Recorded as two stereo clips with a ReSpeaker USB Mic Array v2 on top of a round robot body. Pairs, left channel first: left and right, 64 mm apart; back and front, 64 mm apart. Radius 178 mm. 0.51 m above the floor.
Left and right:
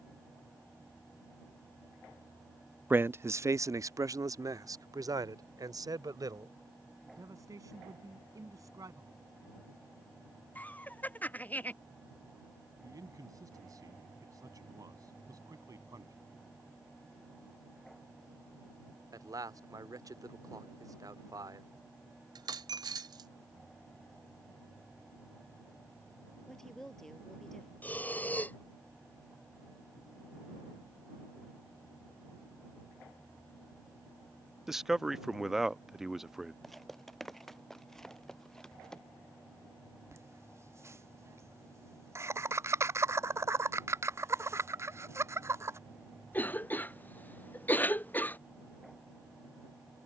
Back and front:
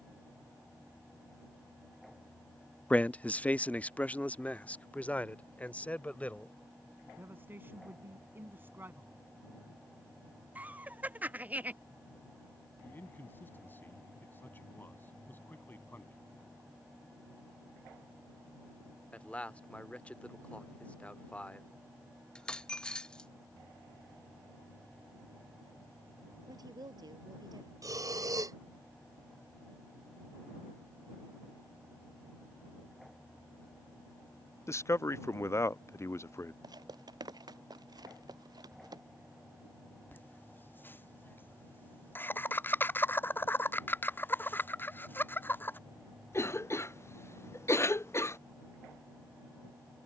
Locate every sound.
2.9 s a man speaking: 125° right; by 6.6 s 110° right
7.1 s a man speaking: 60° right
10.6 s laughter: 45° left
12.8 s a man speaking: 120° right
19.1 s a man speaking: 110° right
22.4 s a dropped coin: 100° right
26.5 s a woman speaking: 5° left
27.8 s breathing: 25° left
34.7 s a man speaking: 170° right
36.6 s footsteps: straight ahead; by 39.0 s 10° left
40.1 s laughter: 125° right
46.3 s a cough: 145° left